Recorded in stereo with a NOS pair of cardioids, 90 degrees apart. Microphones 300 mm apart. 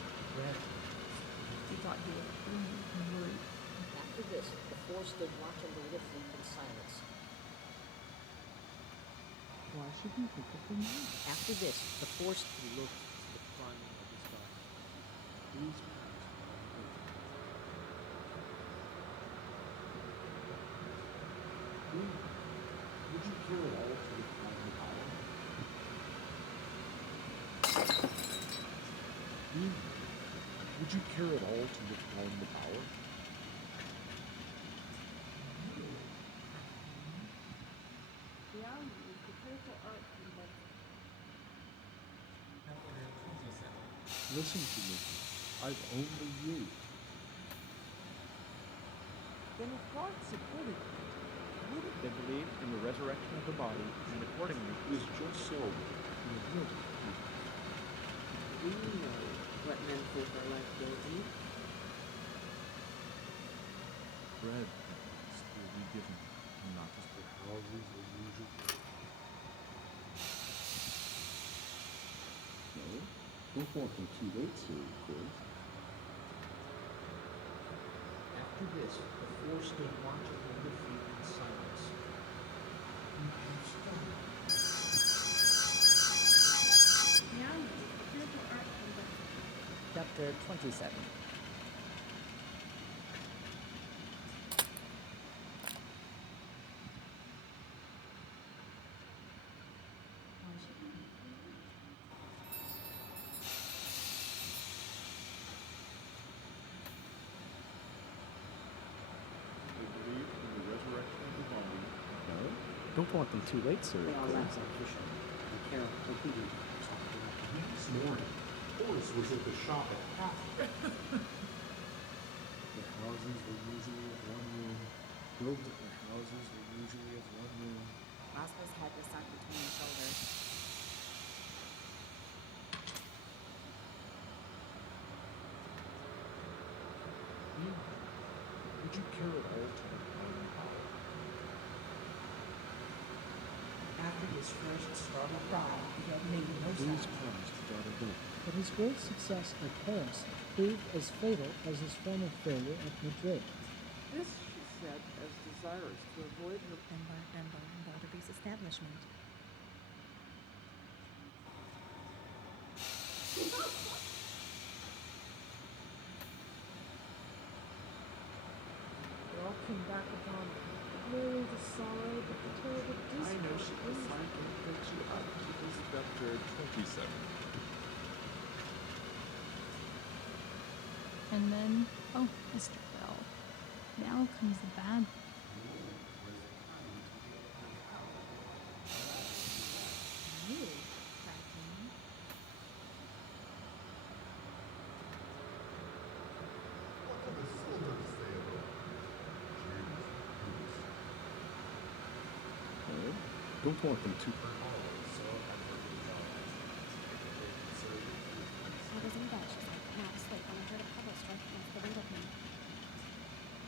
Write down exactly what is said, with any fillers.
He thought he was rude. After this, the four stood watching the little fleet in silence. Why should he think of them? After this, the four stood looked to the climbing of the sky. These powers are good. Would you kill it all for the climbing power? Hmm? Would you cure it all to reclaim the power? Reality is the critical art invented. Listen to me. I've only you. Then if God supported it, would it? They believed in the resurrection of the body, and accordingly it was just so in the will. We know what men think our life will be. Bread will be given, not just the houses as usual. No, don't walk in too late, sir, of course. After this, the four stood watching on their feet in silence. Chapter twenty-seven. Don't want them too late, sir. They are last execution. And Carol completed the next morning. Horace was at the shop at half. The houses were usually of one room. Built the houses were usually of one room. Roscoe's head was sunk between his shoulders. You, would you care at all to reclaim power? After his first startled cry, he had made no sound. These cries started up. But his great success at Paris proved as fatal as his former failure at Madrid. This, she said, as desirous to avoid her and by, and by Balderby's establishment. It all came back upon her. Merely the sorrow, but the terrible discord. I know she was trying to fix you up. It was chapter twenty-seven. And then, oh, Mister Bell, now comes the bad. You, Franklin. What can the soldiers say about it? Don't want them to. I was in bed, she said, and I was asleep when I heard a pebble strike against the window pane.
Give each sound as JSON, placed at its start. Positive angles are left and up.
{"t": 0.3, "sound": "a man speaking", "azimuth_deg": -50, "distance_m": 5.0}
{"t": 1.7, "sound": "a woman speaking", "azimuth_deg": 50, "distance_m": 1.5}
{"t": 4.0, "sound": "a man speaking", "azimuth_deg": -15, "distance_m": 4.0}
{"t": 9.7, "sound": "a woman speaking", "azimuth_deg": -10, "distance_m": 0.9}
{"t": 11.3, "sound": "a man speaking", "azimuth_deg": 60, "distance_m": 0.8}
{"t": 12.6, "sound": "a man speaking", "azimuth_deg": -45, "distance_m": 1.0}
{"t": 15.4, "sound": "a man speaking", "azimuth_deg": -50, "distance_m": 3.0}
{"t": 21.9, "sound": "a man speaking", "azimuth_deg": -50, "distance_m": 3.0}
{"t": 27.6, "sound": "breaking glass", "azimuth_deg": 60, "distance_m": 1.1}
{"t": 29.5, "sound": "a man speaking", "azimuth_deg": -40, "distance_m": 0.8}
{"t": 35.4, "sound": "a woman speaking", "azimuth_deg": -40, "distance_m": 7.0}
{"t": 38.5, "sound": "a woman speaking", "azimuth_deg": 10, "distance_m": 2.5}
{"t": 42.7, "sound": "a man speaking", "azimuth_deg": -45, "distance_m": 7.0}
{"t": 44.3, "sound": "a man speaking", "azimuth_deg": -5, "distance_m": 1.5}
{"t": 49.6, "sound": "a woman speaking", "azimuth_deg": -10, "distance_m": 1.0}
{"t": 52.0, "sound": "a man speaking", "azimuth_deg": -5, "distance_m": 0.9}
{"t": 54.9, "sound": "a man speaking", "azimuth_deg": -20, "distance_m": 2.5}
{"t": 56.2, "sound": "a man speaking", "azimuth_deg": 60, "distance_m": 1.5}
{"t": 58.5, "sound": "a woman speaking", "azimuth_deg": 35, "distance_m": 2.5}
{"t": 64.4, "sound": "a man speaking", "azimuth_deg": -55, "distance_m": 0.7}
{"t": 67.2, "sound": "a man speaking", "azimuth_deg": -5, "distance_m": 3.0}
{"t": 68.6, "sound": "a thud", "azimuth_deg": 50, "distance_m": 2.5}
{"t": 72.7, "sound": "a man speaking", "azimuth_deg": -20, "distance_m": 2.5}
{"t": 78.3, "sound": "a man speaking", "azimuth_deg": -45, "distance_m": 5.0}
{"t": 83.1, "sound": "a man speaking", "azimuth_deg": 65, "distance_m": 5.0}
{"t": 84.5, "sound": "an alarm", "azimuth_deg": 10, "distance_m": 0.8}
{"t": 87.3, "sound": "a woman speaking", "azimuth_deg": 35, "distance_m": 3.0}
{"t": 89.9, "sound": "a man speaking", "azimuth_deg": -10, "distance_m": 0.6}
{"t": 94.5, "sound": "crushing", "azimuth_deg": -15, "distance_m": 0.6}
{"t": 100.4, "sound": "a woman speaking", "azimuth_deg": 65, "distance_m": 6.0}
{"t": 102.4, "sound": "a bell", "azimuth_deg": -60, "distance_m": 5.5}
{"t": 109.8, "sound": "a man speaking", "azimuth_deg": -45, "distance_m": 2.5}
{"t": 112.3, "sound": "a man speaking", "azimuth_deg": 65, "distance_m": 0.8}
{"t": 114.1, "sound": "a man speaking", "azimuth_deg": 35, "distance_m": 2.5}
{"t": 117.4, "sound": "a man speaking", "azimuth_deg": -70, "distance_m": 3.0}
{"t": 120.6, "sound": "a giggle", "azimuth_deg": -70, "distance_m": 1.5}
{"t": 122.8, "sound": "a man speaking", "azimuth_deg": 10, "distance_m": 3.0}
{"t": 125.8, "sound": "a man speaking", "azimuth_deg": -40, "distance_m": 2.0}
{"t": 128.3, "sound": "a woman speaking", "azimuth_deg": -50, "distance_m": 1.3}
{"t": 132.7, "sound": "a dropped coin", "azimuth_deg": 45, "distance_m": 4.0}
{"t": 137.6, "sound": "a man speaking", "azimuth_deg": 65, "distance_m": 1.4}
{"t": 144.0, "sound": "a woman speaking", "azimuth_deg": -40, "distance_m": 5.0}
{"t": 146.7, "sound": "a man speaking", "azimuth_deg": -20, "distance_m": 1.0}
{"t": 148.5, "sound": "a man speaking", "azimuth_deg": -15, "distance_m": 0.7}
{"t": 154.1, "sound": "a woman speaking", "azimuth_deg": -5, "distance_m": 2.5}
{"t": 156.9, "sound": "a woman speaking", "azimuth_deg": -35, "distance_m": 1.2}
{"t": 163.4, "sound": "a giggle", "azimuth_deg": -60, "distance_m": 4.5}
{"t": 169.3, "sound": "a woman speaking", "azimuth_deg": -15, "distance_m": 1.4}
{"t": 173.2, "sound": "a woman speaking", "azimuth_deg": -55, "distance_m": 3.5}
{"t": 175.9, "sound": "a man speaking", "azimuth_deg": 40, "distance_m": 1.0}
{"t": 181.3, "sound": "a woman speaking", "azimuth_deg": 60, "distance_m": 0.7}
{"t": 185.4, "sound": "a man speaking", "azimuth_deg": -40, "distance_m": 7.0}
{"t": 190.2, "sound": "a woman speaking", "azimuth_deg": -40, "distance_m": 1.4}
{"t": 197.0, "sound": "a man speaking", "azimuth_deg": -45, "distance_m": 6.5}
{"t": 202.9, "sound": "a man speaking", "azimuth_deg": 40, "distance_m": 1.3}
{"t": 204.4, "sound": "a man speaking", "azimuth_deg": -60, "distance_m": 6.0}
{"t": 208.9, "sound": "a woman speaking", "azimuth_deg": 60, "distance_m": 1.2}